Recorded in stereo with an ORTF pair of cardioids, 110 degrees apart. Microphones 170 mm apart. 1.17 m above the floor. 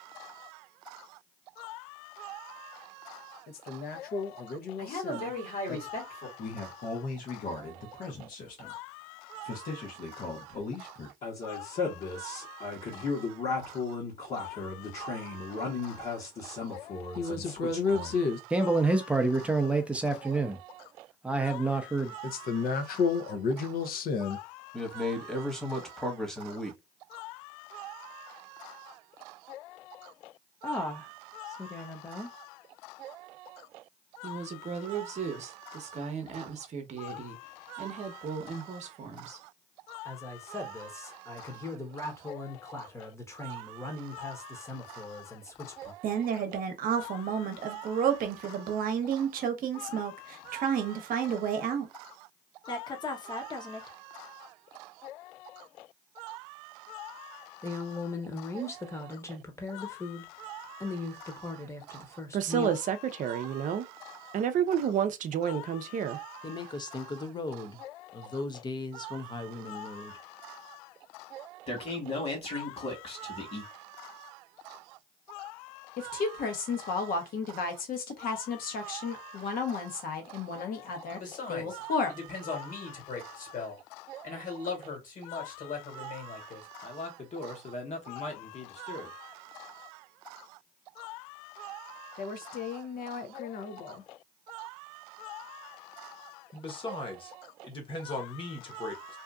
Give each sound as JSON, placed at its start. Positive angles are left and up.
{"t": 3.5, "sound": "a man speaking", "azimuth_deg": 65, "distance_m": 0.8}
{"t": 4.8, "sound": "a man speaking", "azimuth_deg": 65, "distance_m": 1.4}
{"t": 6.4, "sound": "a man speaking", "azimuth_deg": 55, "distance_m": 0.9}
{"t": 11.2, "sound": "a man speaking", "azimuth_deg": 50, "distance_m": 1.2}
{"t": 17.1, "sound": "a woman speaking", "azimuth_deg": 70, "distance_m": 0.8}
{"t": 18.5, "sound": "a man speaking", "azimuth_deg": -10, "distance_m": 0.5}
{"t": 22.2, "sound": "a man speaking", "azimuth_deg": 60, "distance_m": 0.7}
{"t": 24.7, "sound": "a man speaking", "azimuth_deg": 5, "distance_m": 1.1}
{"t": 30.6, "sound": "a woman speaking", "azimuth_deg": 15, "distance_m": 0.5}
{"t": 34.2, "sound": "a woman speaking", "azimuth_deg": -45, "distance_m": 0.8}
{"t": 40.0, "sound": "a man speaking", "azimuth_deg": 15, "distance_m": 0.9}
{"t": 46.0, "sound": "a woman speaking", "azimuth_deg": -55, "distance_m": 0.8}
{"t": 52.7, "sound": "a woman speaking", "azimuth_deg": 25, "distance_m": 0.8}
{"t": 57.6, "sound": "a woman speaking", "azimuth_deg": 15, "distance_m": 1.0}
{"t": 62.3, "sound": "a woman speaking", "azimuth_deg": -50, "distance_m": 0.5}
{"t": 66.4, "sound": "a woman speaking", "azimuth_deg": 25, "distance_m": 0.6}
{"t": 71.7, "sound": "a man speaking", "azimuth_deg": 35, "distance_m": 1.5}
{"t": 76.0, "sound": "a woman speaking", "azimuth_deg": 60, "distance_m": 1.0}
{"t": 81.1, "sound": "a man speaking", "azimuth_deg": 55, "distance_m": 1.7}
{"t": 86.8, "sound": "a man speaking", "azimuth_deg": 45, "distance_m": 1.1}
{"t": 92.2, "sound": "a woman speaking", "azimuth_deg": 60, "distance_m": 0.7}
{"t": 96.5, "sound": "a man speaking", "azimuth_deg": 30, "distance_m": 1.0}